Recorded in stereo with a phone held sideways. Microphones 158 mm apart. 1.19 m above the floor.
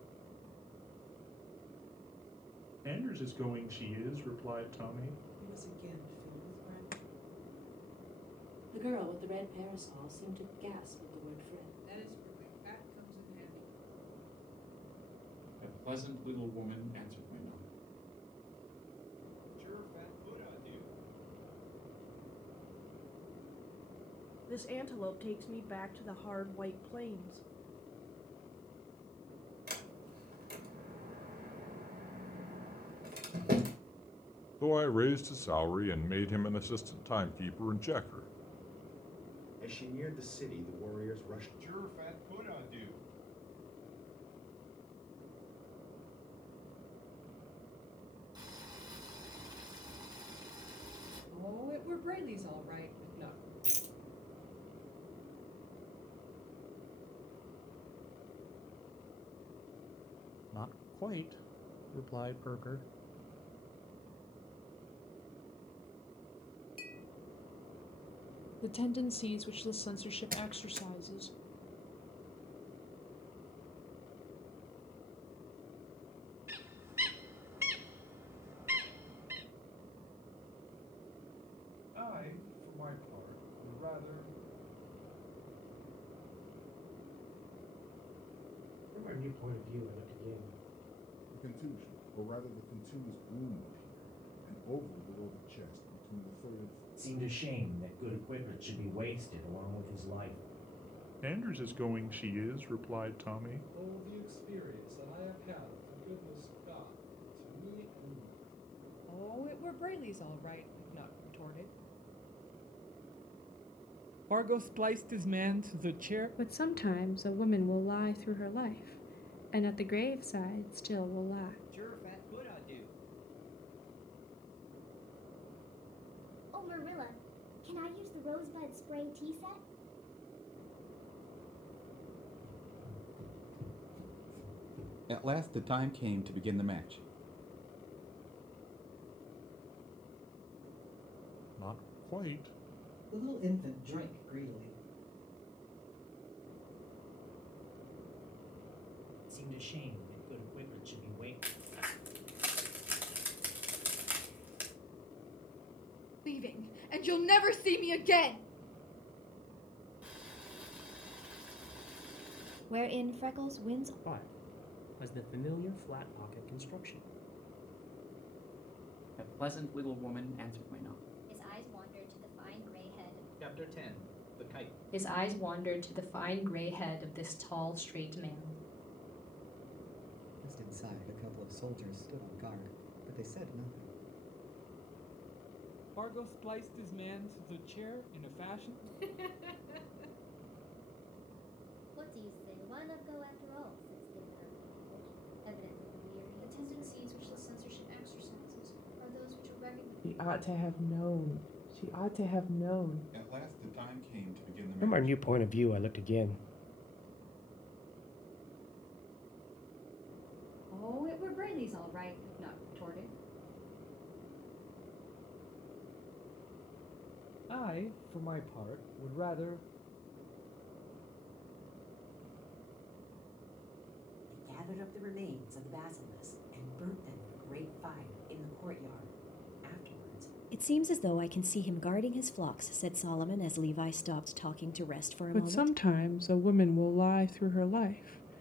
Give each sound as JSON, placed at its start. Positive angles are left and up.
{"t": 2.8, "sound": "a man speaking", "side_deg": -20, "distance_m": 3.5}
{"t": 5.4, "sound": "a woman speaking", "side_deg": -85, "distance_m": 5.0}
{"t": 6.9, "sound": "chopping", "side_deg": 65, "distance_m": 0.8}
{"t": 8.7, "sound": "a woman speaking", "side_deg": -60, "distance_m": 7.0}
{"t": 11.8, "sound": "a woman speaking", "side_deg": -75, "distance_m": 4.0}
{"t": 15.6, "sound": "a man speaking", "side_deg": -60, "distance_m": 6.5}
{"t": 19.6, "sound": "a man speaking", "side_deg": -55, "distance_m": 6.0}
{"t": 24.5, "sound": "a woman speaking", "side_deg": 10, "distance_m": 0.7}
{"t": 29.7, "sound": "a sliding door", "side_deg": -80, "distance_m": 3.0}
{"t": 34.6, "sound": "a man speaking", "side_deg": 20, "distance_m": 0.6}
{"t": 39.6, "sound": "a man speaking", "side_deg": 5, "distance_m": 3.5}
{"t": 41.6, "sound": "a man speaking", "side_deg": -80, "distance_m": 6.0}
{"t": 48.4, "sound": "boiling", "side_deg": -25, "distance_m": 3.5}
{"t": 51.3, "sound": "a woman speaking", "side_deg": -80, "distance_m": 2.5}
{"t": 53.6, "sound": "a rattle", "side_deg": -45, "distance_m": 0.8}
{"t": 60.5, "sound": "a man speaking", "side_deg": 25, "distance_m": 0.5}
{"t": 66.8, "sound": "a clink", "side_deg": -65, "distance_m": 2.0}
{"t": 68.6, "sound": "a woman speaking", "side_deg": 40, "distance_m": 0.7}
{"t": 70.3, "sound": "a squeak", "side_deg": -60, "distance_m": 0.8}
{"t": 76.5, "sound": "a bird", "side_deg": -15, "distance_m": 1.6}
{"t": 81.9, "sound": "a man speaking", "side_deg": -80, "distance_m": 6.0}
{"t": 88.9, "sound": "a man speaking", "side_deg": -75, "distance_m": 4.0}
{"t": 91.3, "sound": "a man speaking", "side_deg": 50, "distance_m": 1.0}
{"t": 97.0, "sound": "a man speaking", "side_deg": -50, "distance_m": 3.0}
{"t": 101.2, "sound": "a man speaking", "side_deg": -10, "distance_m": 0.9}
{"t": 103.7, "sound": "a man speaking", "side_deg": -80, "distance_m": 5.5}
{"t": 109.1, "sound": "a woman speaking", "side_deg": 50, "distance_m": 0.9}
{"t": 114.3, "sound": "a man speaking", "side_deg": -60, "distance_m": 0.6}
{"t": 116.4, "sound": "a woman speaking", "side_deg": 80, "distance_m": 0.7}
{"t": 121.7, "sound": "a man speaking", "side_deg": 55, "distance_m": 1.2}
{"t": 126.5, "sound": "a woman speaking", "side_deg": -40, "distance_m": 2.0}
{"t": 132.4, "sound": "running footsteps", "side_deg": -65, "distance_m": 5.5}
{"t": 135.1, "sound": "a man speaking", "side_deg": -35, "distance_m": 0.6}
{"t": 141.6, "sound": "a man speaking", "side_deg": 25, "distance_m": 0.6}
{"t": 143.1, "sound": "a man speaking", "side_deg": -70, "distance_m": 3.5}
{"t": 149.3, "sound": "a man speaking", "side_deg": -50, "distance_m": 2.0}
{"t": 151.4, "sound": "a crack", "side_deg": -10, "distance_m": 2.5}
{"t": 156.3, "sound": "a shout", "side_deg": 60, "distance_m": 0.9}
{"t": 160.0, "sound": "boiling", "side_deg": -10, "distance_m": 3.0}
{"t": 162.7, "sound": "a woman speaking", "side_deg": -40, "distance_m": 0.7}
{"t": 164.1, "sound": "a man speaking", "side_deg": 85, "distance_m": 0.9}
{"t": 169.2, "sound": "a man speaking", "side_deg": 15, "distance_m": 1.6}
{"t": 171.3, "sound": "a woman speaking", "side_deg": -10, "distance_m": 3.5}
{"t": 173.4, "sound": "a man speaking", "side_deg": 5, "distance_m": 4.0}
{"t": 174.9, "sound": "a woman speaking", "side_deg": 15, "distance_m": 2.5}
{"t": 180.4, "sound": "a man speaking", "side_deg": -70, "distance_m": 1.5}
{"t": 186.0, "sound": "a man speaking", "side_deg": 40, "distance_m": 1.0}
{"t": 188.8, "sound": "laughter", "side_deg": 70, "distance_m": 1.9}
{"t": 192.0, "sound": "a woman speaking", "side_deg": -30, "distance_m": 1.6}
{"t": 196.4, "sound": "a woman speaking", "side_deg": -85, "distance_m": 5.5}
{"t": 200.0, "sound": "a woman speaking", "side_deg": 35, "distance_m": 0.7}
{"t": 203.1, "sound": "a man speaking", "side_deg": -70, "distance_m": 5.5}
{"t": 204.8, "sound": "a man speaking", "side_deg": 55, "distance_m": 0.6}
{"t": 210.7, "sound": "a woman speaking", "side_deg": -10, "distance_m": 3.5}
{"t": 217.5, "sound": "a man speaking", "side_deg": 40, "distance_m": 0.6}
{"t": 224.3, "sound": "a woman speaking", "side_deg": -20, "distance_m": 4.0}
{"t": 230.5, "sound": "a woman speaking", "side_deg": 55, "distance_m": 0.6}
{"t": 235.3, "sound": "a woman speaking", "side_deg": 65, "distance_m": 0.5}